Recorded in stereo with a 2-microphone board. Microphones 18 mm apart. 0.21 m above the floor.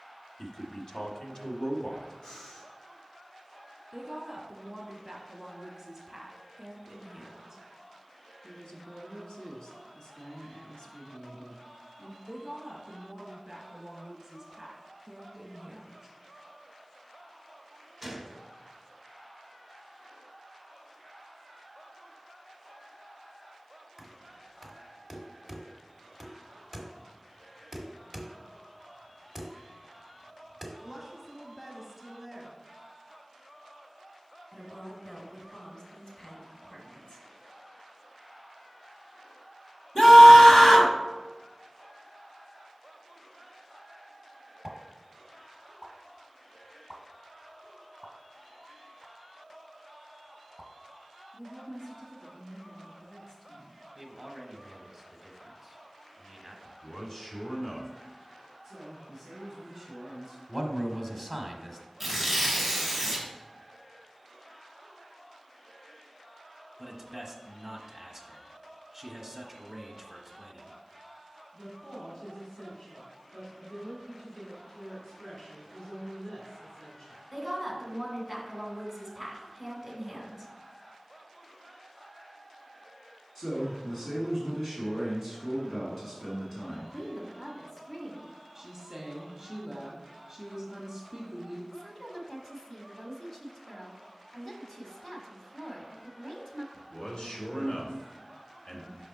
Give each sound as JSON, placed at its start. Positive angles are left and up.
{"t": 0.4, "sound": "a man speaking", "side_deg": 30, "distance_m": 1.1}
{"t": 2.2, "sound": "breathing", "side_deg": 30, "distance_m": 1.8}
{"t": 3.9, "sound": "a woman speaking", "side_deg": -30, "distance_m": 1.2}
{"t": 8.4, "sound": "a woman speaking", "side_deg": 40, "distance_m": 1.6}
{"t": 12.3, "sound": "a woman speaking", "side_deg": -25, "distance_m": 1.9}
{"t": 18.0, "sound": "a gunshot", "side_deg": -10, "distance_m": 1.2}
{"t": 24.0, "sound": "knocking", "side_deg": 5, "distance_m": 1.1}
{"t": 30.8, "sound": "a woman speaking", "side_deg": -25, "distance_m": 1.5}
{"t": 34.5, "sound": "a woman speaking", "side_deg": 45, "distance_m": 1.8}
{"t": 40.0, "sound": "a scream", "side_deg": 30, "distance_m": 1.1}
{"t": 44.6, "sound": "a pop", "side_deg": -20, "distance_m": 1.3}
{"t": 51.3, "sound": "a woman speaking", "side_deg": 30, "distance_m": 3.0}
{"t": 54.0, "sound": "a man speaking", "side_deg": -15, "distance_m": 1.1}
{"t": 56.6, "sound": "a man speaking", "side_deg": 20, "distance_m": 1.4}
{"t": 58.6, "sound": "a man speaking", "side_deg": 0, "distance_m": 1.5}
{"t": 60.5, "sound": "a man speaking", "side_deg": 5, "distance_m": 1.1}
{"t": 62.0, "sound": "tearing paper", "side_deg": -5, "distance_m": 2.5}
{"t": 66.8, "sound": "a man speaking", "side_deg": -25, "distance_m": 1.1}
{"t": 71.5, "sound": "a woman speaking", "side_deg": 35, "distance_m": 1.7}
{"t": 77.3, "sound": "a woman speaking", "side_deg": 0, "distance_m": 2.5}
{"t": 83.3, "sound": "a man speaking", "side_deg": 15, "distance_m": 1.7}
{"t": 86.8, "sound": "a woman speaking", "side_deg": 25, "distance_m": 2.0}
{"t": 88.5, "sound": "a woman speaking", "side_deg": -20, "distance_m": 1.2}
{"t": 91.7, "sound": "a woman speaking", "side_deg": 30, "distance_m": 1.2}
{"t": 96.7, "sound": "a man speaking", "side_deg": 55, "distance_m": 2.0}